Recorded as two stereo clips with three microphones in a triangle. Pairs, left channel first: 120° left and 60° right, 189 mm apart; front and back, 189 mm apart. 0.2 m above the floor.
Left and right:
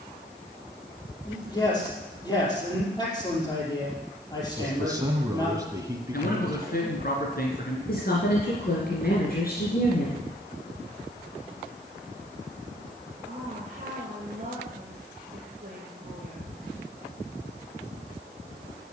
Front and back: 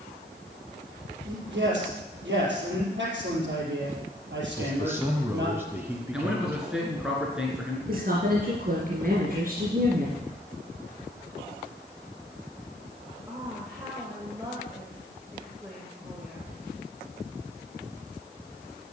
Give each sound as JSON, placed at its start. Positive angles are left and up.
{"t": 1.2, "sound": "a man speaking", "azimuth_deg": -175, "distance_m": 5.0}
{"t": 4.6, "sound": "a man speaking", "azimuth_deg": -110, "distance_m": 1.3}
{"t": 6.1, "sound": "a man speaking", "azimuth_deg": 95, "distance_m": 3.0}
{"t": 7.9, "sound": "a woman speaking", "azimuth_deg": 150, "distance_m": 3.0}
{"t": 13.3, "sound": "a woman speaking", "azimuth_deg": -100, "distance_m": 3.0}